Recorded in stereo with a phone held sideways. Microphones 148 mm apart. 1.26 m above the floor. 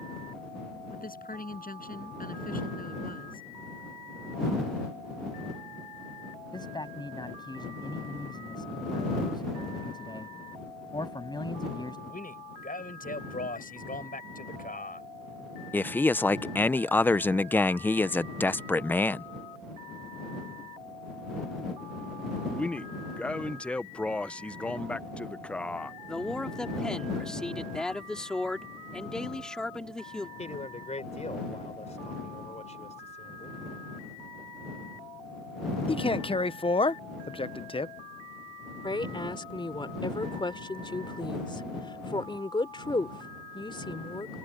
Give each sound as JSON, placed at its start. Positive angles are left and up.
{"t": 0.9, "sound": "a woman speaking", "side_deg": 85}
{"t": 6.5, "sound": "a man speaking", "side_deg": 30}
{"t": 12.1, "sound": "a man speaking", "side_deg": 80}
{"t": 15.7, "sound": "a man speaking", "side_deg": 15}
{"t": 22.5, "sound": "a man speaking", "side_deg": 10}
{"t": 26.1, "sound": "a man speaking", "side_deg": 5}
{"t": 30.4, "sound": "a man speaking", "side_deg": 50}
{"t": 35.9, "sound": "a man speaking", "side_deg": 40}
{"t": 38.8, "sound": "a woman speaking", "side_deg": 35}